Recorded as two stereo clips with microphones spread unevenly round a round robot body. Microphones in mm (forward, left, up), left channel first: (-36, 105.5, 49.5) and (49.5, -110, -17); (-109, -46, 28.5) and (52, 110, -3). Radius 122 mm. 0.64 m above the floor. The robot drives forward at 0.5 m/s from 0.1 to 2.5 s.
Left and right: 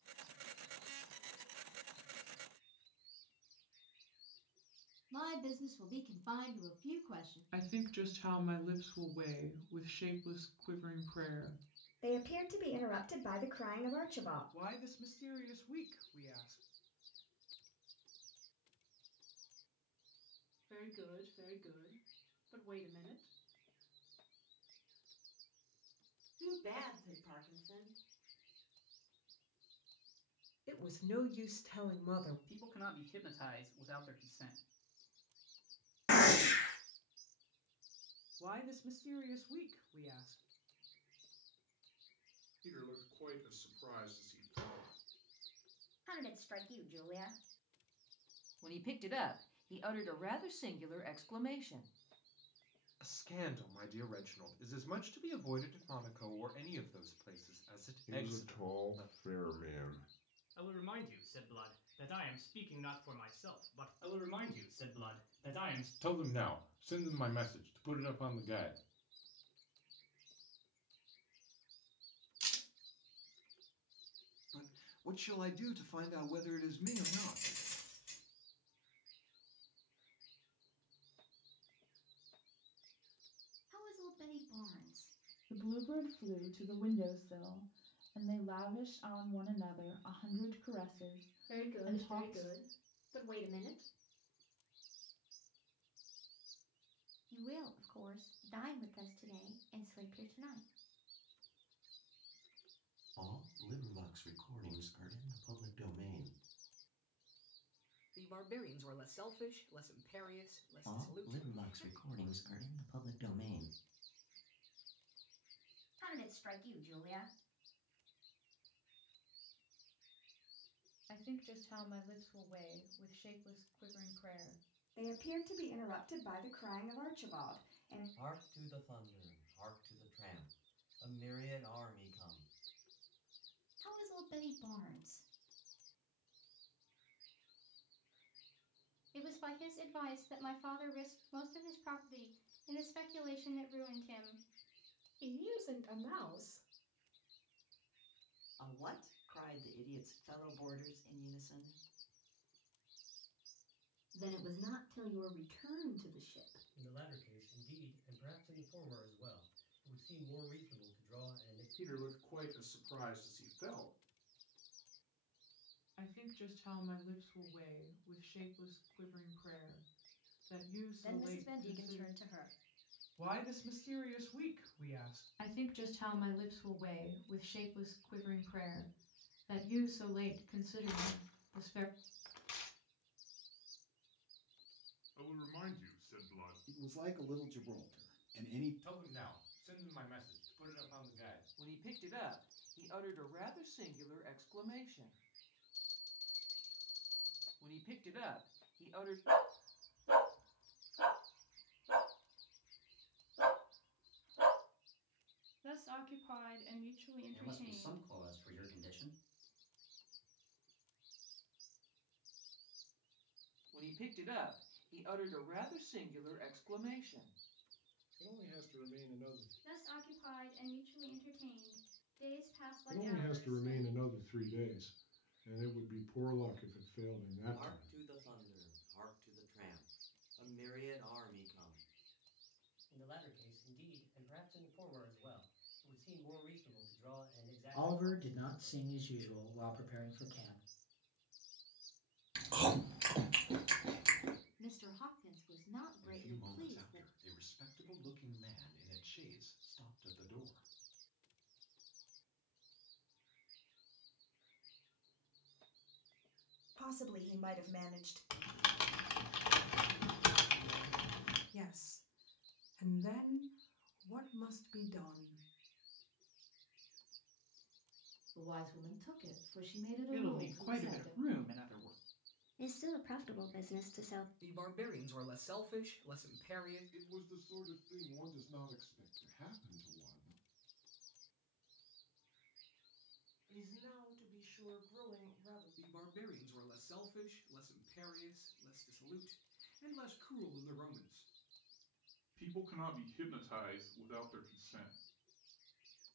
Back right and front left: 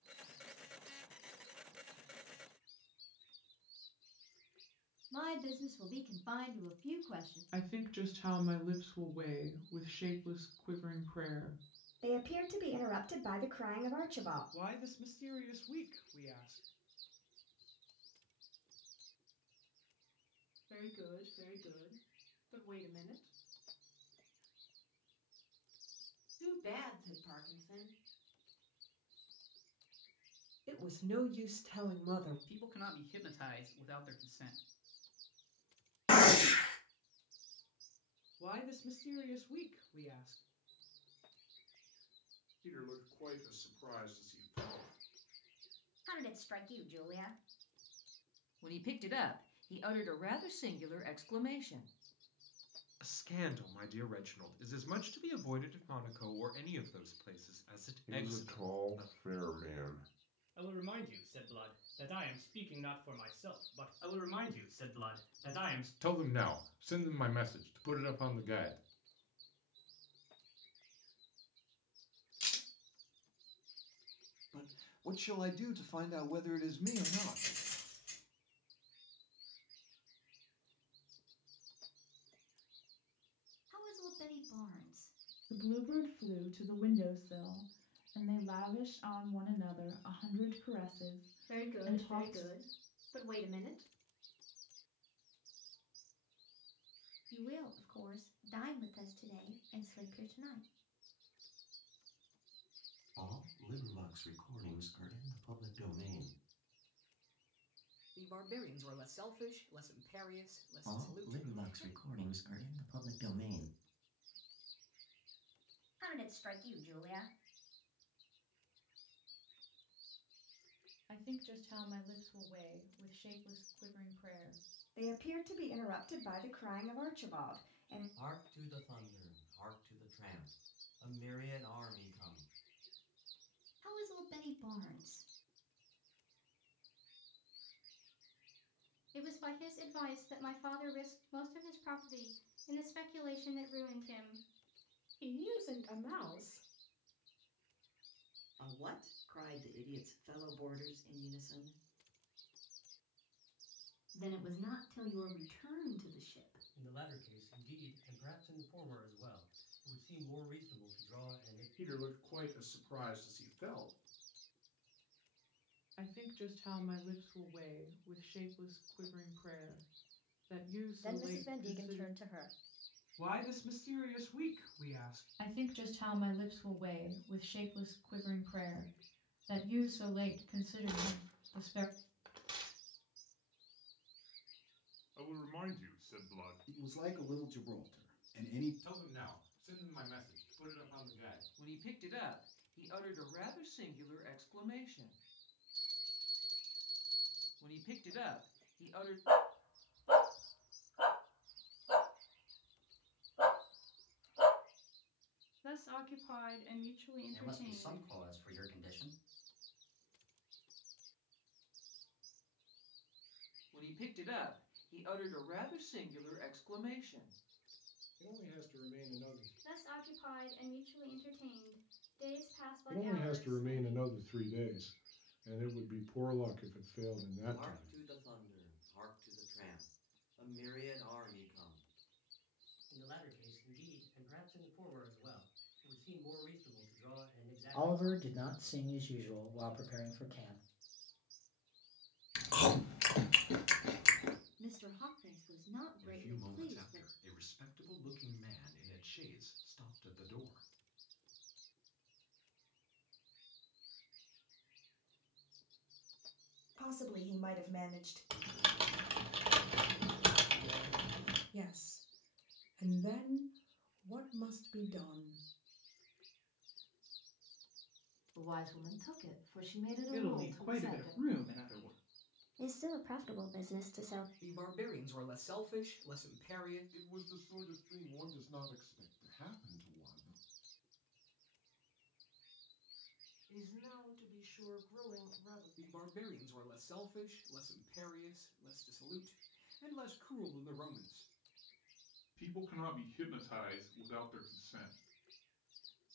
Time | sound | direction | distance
5.1 | a woman speaking | 30° right | 1.1 m
7.5 | a woman speaking | 40° right | 1.0 m
12.0 | a woman speaking | 45° left | 0.6 m
14.5 | a woman speaking | 170° left | 0.7 m
20.7 | a woman speaking | 130° right | 0.9 m
26.4 | a woman speaking | 130° right | 1.5 m
30.7 | a woman speaking | 60° left | 0.6 m
32.5 | a man speaking | 155° right | 0.8 m
36.1 | a gunshot | 155° left | 0.7 m
38.4 | a woman speaking | 90° right | 0.7 m
42.6 | a man speaking | 80° right | 1.2 m
44.6 | a gunshot | 50° right | 1.2 m
46.1 | a woman speaking | 155° right | 0.9 m
48.6 | a woman speaking | 135° right | 0.6 m
53.0 | a man speaking | 155° right | 0.7 m
58.1 | a man speaking | 55° left | 0.5 m
60.6 | a man speaking | 80° left | 0.6 m
64.0 | a man speaking | 165° right | 1.8 m
66.0 | a man speaking | 175° right | 0.7 m
72.4 | a crack | 95° right | 1.3 m
74.5 | a man speaking | 150° left | 0.7 m
76.9 | keys jangling | 170° left | 2 m
83.7 | a woman speaking | 135° right | 1.3 m
85.5 | a woman speaking | 160° right | 0.7 m
91.5 | a woman speaking | straight behind | 1.4 m
97.3 | a woman speaking | 115° right | 0.7 m
103.2 | a man speaking | 105° right | 1.7 m
108.2 | a man speaking | 5° left | 0.5 m
110.8 | a man speaking | 60° left | 0.7 m
116.0 | a woman speaking | 120° left | 1.6 m
121.1 | a woman speaking | 15° left | 0.7 m
125.0 | a woman speaking | 175° right | 1.0 m
128.2 | a man speaking | 160° right | 2 m
133.8 | a woman speaking | 35° left | 0.7 m
139.1 | a woman speaking | 130° right | 1.3 m
145.2 | a woman speaking | 45° right | 0.8 m
148.6 | a woman speaking | 85° left | 1.1 m
154.1 | a woman speaking | 120° right | 2.5 m
156.8 | a man speaking | 165° right | 2 m
161.8 | a man speaking | 155° right | 1.2 m
166.0 | a woman speaking | 120° left | 1.0 m
171.0 | a woman speaking | 115° left | 0.7 m
173.2 | a woman speaking | 150° right | 2 m
175.4 | a woman speaking | 100° left | 1.5 m
180.8 | tearing paper | 120° left | 0.6 m
185.2 | a man speaking | 125° left | 0.7 m
186.7 | a man speaking | 95° right | 0.7 m
188.8 | a man speaking | straight behind | 2.5 m
191.6 | a woman speaking | 110° right | 0.9 m
195.7 | a bell | 90° left | 0.9 m
197.6 | a woman speaking | 130° right | 0.6 m
199.3 | a dog barking | 125° right | 2 m
205.6 | a woman speaking | 90° right | 0.7 m
207.3 | a man speaking | 130° right | 2 m
213.7 | a woman speaking | 105° right | 1.2 m
218.2 | a man speaking | 80° right | 1.0 m
219.6 | a woman speaking | 175° left | 1.9 m
222.9 | a man speaking | 115° left | 0.7 m
227.5 | a man speaking | 85° right | 1.1 m
232.9 | a man speaking | 175° right | 2 m
237.7 | a man speaking | 140° left | 0.8 m
242.3 | chewing | 145° right | 0.7 m
244.6 | a woman speaking | 80° left | 1.0 m
246.0 | a man speaking | 170° right | 1.3 m
256.8 | a woman speaking | 60° right | 1.0 m
258.3 | typing on a keyboard | 100° left | 0.6 m
261.5 | a woman speaking | 95° left | 0.8 m
268.4 | a woman speaking | 120° right | 2 m
270.1 | a woman speaking | 40° right | 1.4 m
272.6 | a woman speaking | 70° left | 0.5 m
274.4 | a man speaking | 45° right | 0.9 m
276.9 | a man speaking | 150° right | 2.0 m
283.5 | a woman speaking | 120° right | 1.7 m
285.8 | a man speaking | 145° left | 0.7 m
292.4 | a man speaking | 100° right | 1.1 m